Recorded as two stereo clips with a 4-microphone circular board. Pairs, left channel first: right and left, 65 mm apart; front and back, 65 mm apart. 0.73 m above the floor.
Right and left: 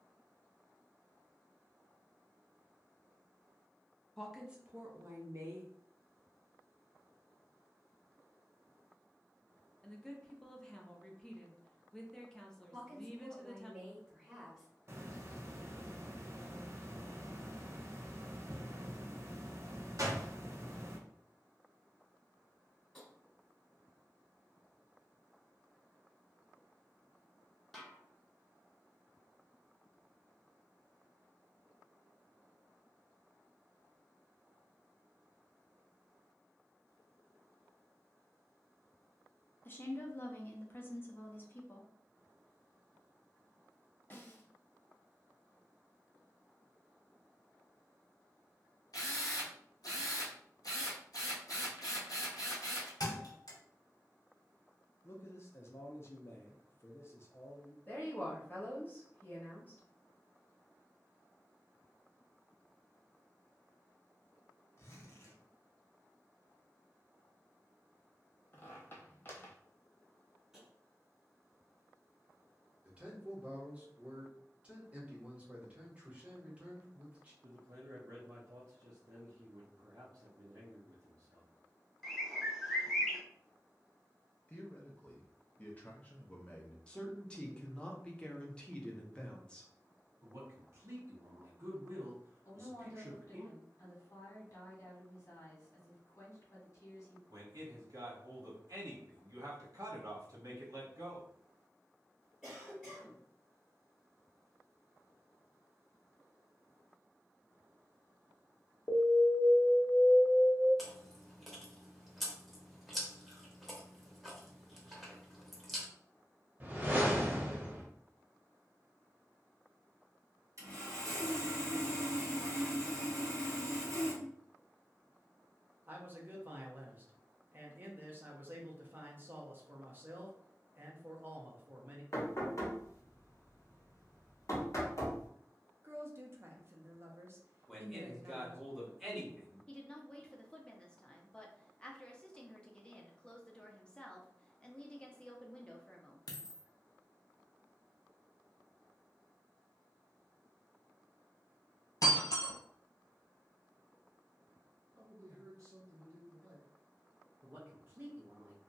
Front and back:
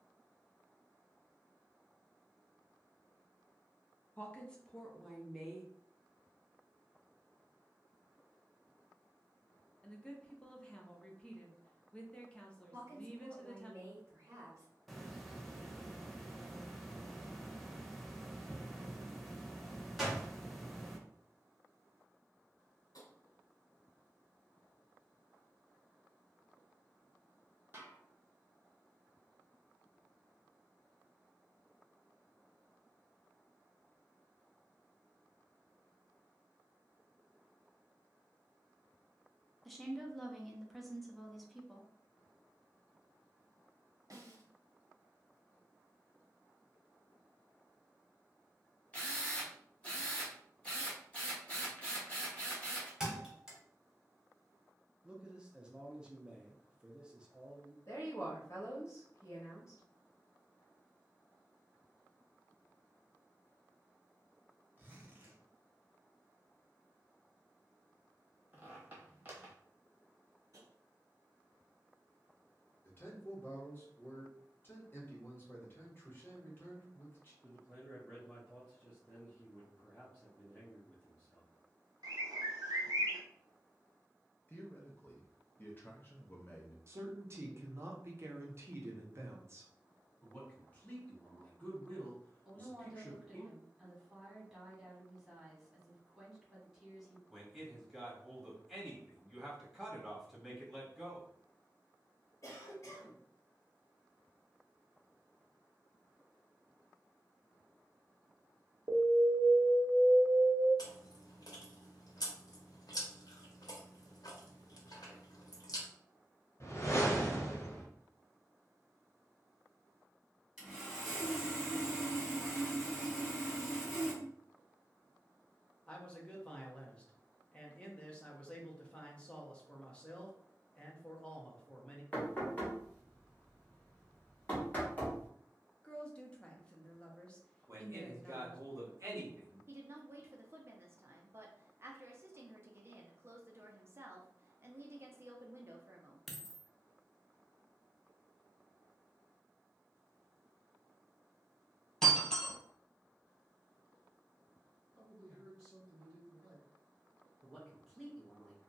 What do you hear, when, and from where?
4.2 s a woman speaking: 20° right, 0.5 m; by 5.6 s 95° left, 0.9 m
9.8 s a woman speaking: 35° right, 0.5 m
12.7 s a woman speaking: 175° right, 1.0 m
14.9 s a hiss: 90° left, 0.5 m
20.0 s a door slam: 90° left, 0.8 m
22.9 s tapping: 15° right, 1.3 m
27.7 s a snare drum: 170° right, 0.9 m
39.6 s a woman speaking: 90° right, 0.6 m
44.1 s a snare drum: 150° right, 0.8 m
48.9 s a drill: 70° right, 1.0 m
53.0 s a thud: 100° right, 0.9 m
55.0 s a man speaking: 110° right, 0.5 m
57.9 s a woman speaking: 35° right, 1.1 m
64.8 s a zipper: 125° right, 0.8 m
68.5 s a squeak: 130° right, 1.0 m
70.5 s tapping: 170° left, 1.5 m
72.8 s a man speaking: 30° left, 1.0 m
77.4 s a man speaking: 80° left, 0.7 m
82.0 s a bird: straight behind, 0.7 m
84.5 s a man speaking: 40° right, 0.6 m
86.9 s a man speaking: 160° right, 0.7 m
90.2 s a man speaking: 60° left, 1.2 m
92.5 s a woman speaking: 90° right, 1.3 m
97.3 s a man speaking: 95° left, 1.4 m
102.4 s a cough: straight ahead, 1.2 m
108.9 s an alarm: 155° right, 0.6 m
110.8 s chewing: straight ahead, 0.8 m
116.6 s a whoosh: 30° left, 0.7 m
120.6 s sawing: 105° left, 1.6 m
125.9 s a man speaking: 60° left, 0.6 m
132.1 s knocking: 65° right, 0.9 m
135.8 s a woman speaking: 65° left, 0.6 m
137.7 s a man speaking: 175° left, 1.0 m
139.7 s a woman speaking: 160° right, 0.6 m
146.3 s a dropped coin: 90° right, 0.5 m
152.0 s breaking glass: 80° right, 1.4 m
154.9 s a man speaking: 105° left, 1.6 m
157.4 s a man speaking: 90° left, 0.7 m